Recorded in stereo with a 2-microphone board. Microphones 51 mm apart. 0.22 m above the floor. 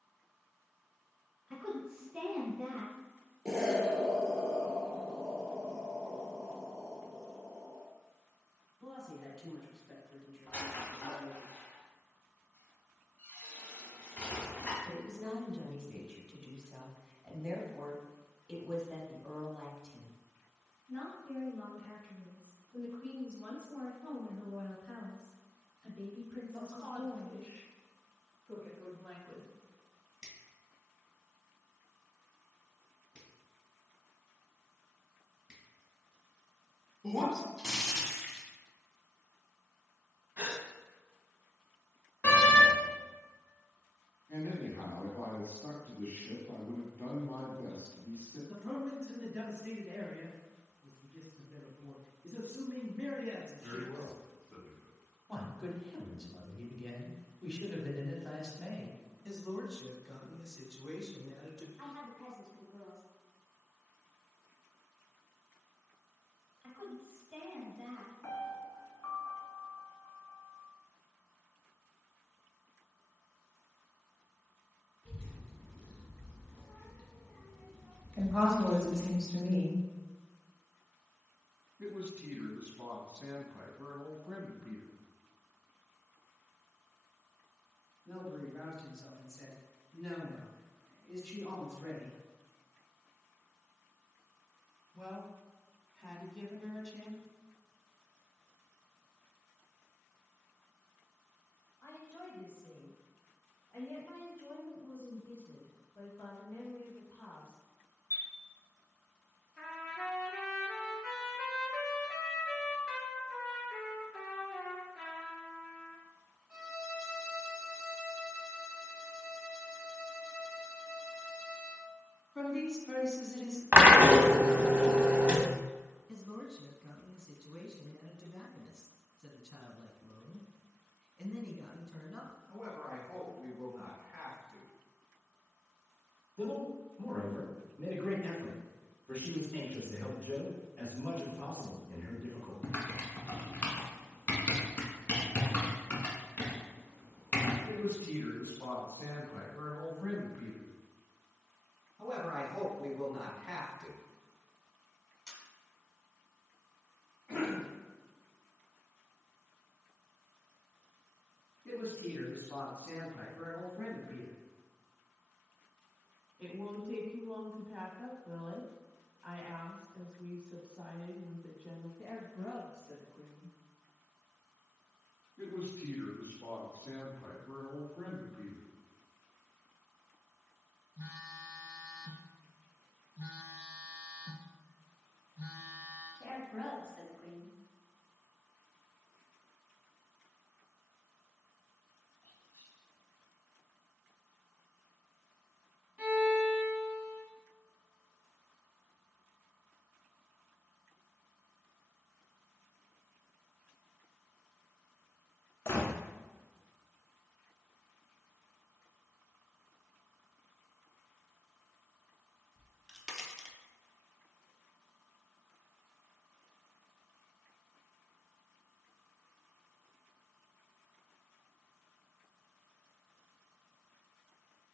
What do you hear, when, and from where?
1.5 s a woman speaking: 25° right (ahead or behind), 1.8 m
3.5 s an explosion: 5° right (ahead or behind), 1.4 m
8.8 s a woman speaking: 5° right (ahead or behind), 1.9 m
10.5 s a squeak: 35° left (ahead or behind), 0.9 m
14.9 s a woman speaking: 20° right (ahead or behind), 1.0 m
20.9 s a woman speaking: 15° left (ahead or behind), 1.7 m
26.5 s a woman speaking: 20° left (ahead or behind), 1.1 m
30.2 s a finger snap: 15° right (ahead or behind), 1.5 m
37.0 s breaking glass: centre (ahead or behind), 1.0 m
40.4 s a gasp: 35° right (ahead or behind), 0.6 m
42.2 s a door slam: 40° left (ahead or behind), 0.8 m
44.3 s a man speaking: 35° left (ahead or behind), 1.4 m
48.5 s a man speaking: 25° right (ahead or behind), 1.6 m
53.6 s a man speaking: 20° left (ahead or behind), 1.3 m
55.3 s a man speaking: 10° right (ahead or behind), 1.0 m
59.2 s a man speaking: centre (ahead or behind), 1.3 m
61.8 s a woman speaking: 10° right (ahead or behind), 1.1 m
66.6 s a woman speaking: 15° right (ahead or behind), 1.1 m
68.2 s a piano: 60° left (ahead or behind), 0.9 m
75.0 s a child speaking: 25° left (ahead or behind), 1.0 m
78.2 s a woman speaking: 10° left (ahead or behind), 1.5 m
81.8 s a man speaking: 30° right (ahead or behind), 1.2 m
88.0 s a man speaking: 5° left (ahead or behind), 1.7 m
94.9 s a woman speaking: 5° left (ahead or behind), 1.6 m
101.8 s a woman speaking: 50° left (ahead or behind), 1.7 m
108.1 s a chime: 70° left (ahead or behind), 1.8 m
109.6 s a trumpet: 5° left (ahead or behind), 1.3 m
116.5 s a violin: 10° right (ahead or behind), 1.1 m
122.3 s a woman speaking: 10° left (ahead or behind), 1.7 m
123.7 s a drill: 30° right (ahead or behind), 0.5 m
126.1 s a man speaking: 15° right (ahead or behind), 1.3 m
132.5 s a man speaking: 5° right (ahead or behind), 2.0 m
136.4 s a man speaking: 30° left (ahead or behind), 1.8 m
142.6 s typing on a keyboard: 35° left (ahead or behind), 0.7 m
147.7 s a man speaking: 45° left (ahead or behind), 1.4 m
152.0 s a man speaking: 10° right (ahead or behind), 1.7 m
155.3 s a camera shutter: 10° left (ahead or behind), 0.9 m
157.3 s a cough: 25° left (ahead or behind), 2.0 m
161.7 s a man speaking: 25° left (ahead or behind), 1.8 m
166.4 s a woman speaking: 25° right (ahead or behind), 1.1 m
172.0 s a woman speaking: 50° left (ahead or behind), 1.7 m
175.4 s a man speaking: 25° left (ahead or behind), 1.3 m
181.0 s a phone buzzing: 35° right (ahead or behind), 1.0 m
186.2 s a woman speaking: 20° left (ahead or behind), 1.9 m
192.2 s whispering: 35° left (ahead or behind), 1.2 m
196.0 s a violin: 30° right (ahead or behind), 1.1 m
205.7 s a gunshot: 65° left (ahead or behind), 0.8 m
212.6 s a crack: 5° right (ahead or behind), 0.8 m